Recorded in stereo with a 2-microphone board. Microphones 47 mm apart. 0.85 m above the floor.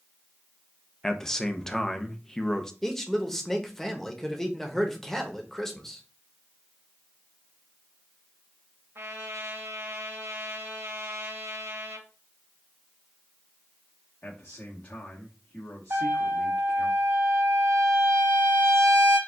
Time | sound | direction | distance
1.0 | a man speaking | 10° left (ahead or behind) | 0.7 m
2.8 | a man speaking | 10° left (ahead or behind) | 1.0 m
8.9 | a trumpet | 65° right (ahead or behind) | 1.1 m
14.2 | a man speaking | 50° left (ahead or behind) | 1.2 m
15.9 | a trumpet | 65° right (ahead or behind) | 2.0 m